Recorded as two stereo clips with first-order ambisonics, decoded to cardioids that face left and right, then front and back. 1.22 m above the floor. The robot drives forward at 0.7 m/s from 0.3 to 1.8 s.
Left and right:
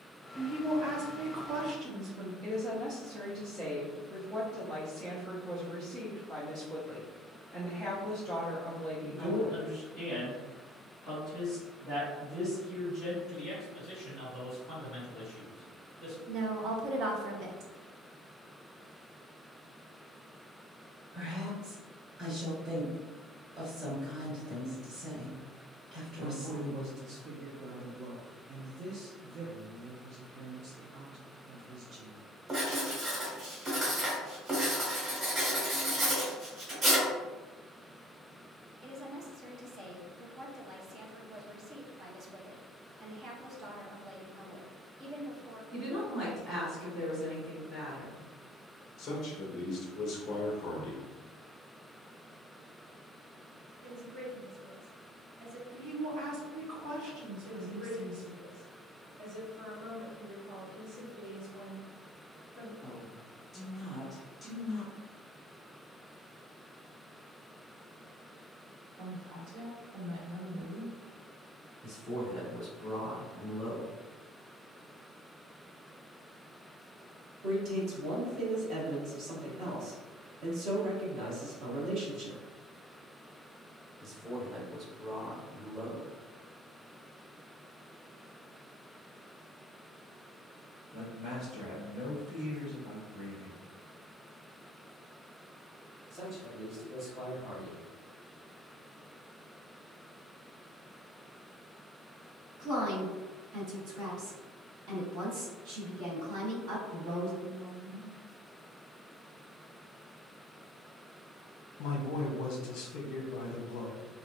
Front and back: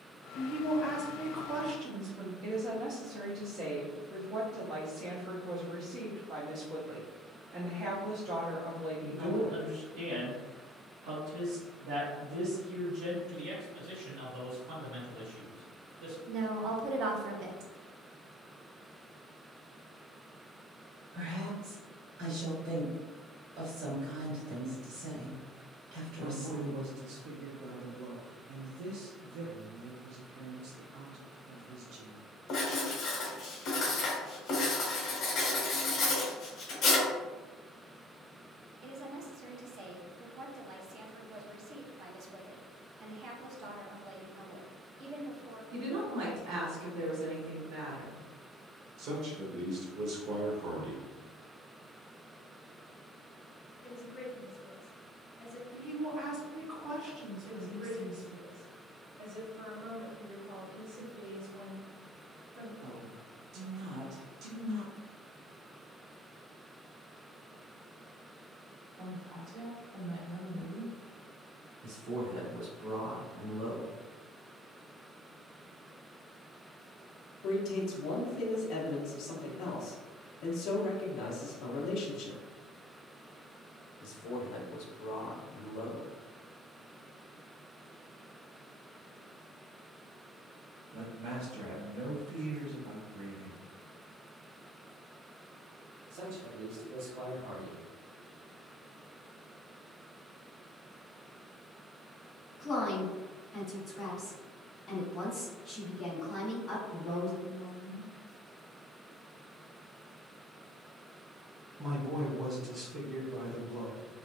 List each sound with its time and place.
0.3 s a woman speaking: 25° right, 0.8 m; by 2.3 s 145° right, 0.6 m
2.4 s a woman speaking: 135° right, 1.1 m
9.0 s a man speaking: 160° right, 1.2 m
13.3 s a man speaking: 165° right, 1.9 m
16.3 s a woman speaking: 135° right, 0.6 m
21.1 s a woman speaking: 165° right, 1.9 m
26.2 s a man speaking: 145° right, 0.5 m
32.5 s writing: 35° right, 1.3 m
38.8 s a woman speaking: 145° right, 0.7 m
45.7 s a woman speaking: 175° right, 1.7 m
49.0 s a man speaking: 150° left, 0.8 m
53.8 s a woman speaking: 55° right, 0.6 m
55.7 s a woman speaking: 120° right, 1.2 m
57.4 s a woman speaking: 145° right, 1.3 m
62.8 s a woman speaking: 160° left, 0.6 m
69.0 s a woman speaking: 125° right, 1.2 m
71.8 s a man speaking: 175° right, 1.9 m
77.4 s a man speaking: 45° right, 0.8 m
84.0 s a man speaking: 20° right, 1.0 m
90.9 s a man speaking: 155° right, 1.6 m
96.1 s a man speaking: 175° right, 1.5 m
102.6 s a woman speaking: 80° right, 1.7 m
107.4 s a woman speaking: 20° right, 0.7 m
111.8 s a man speaking: 110° left, 0.6 m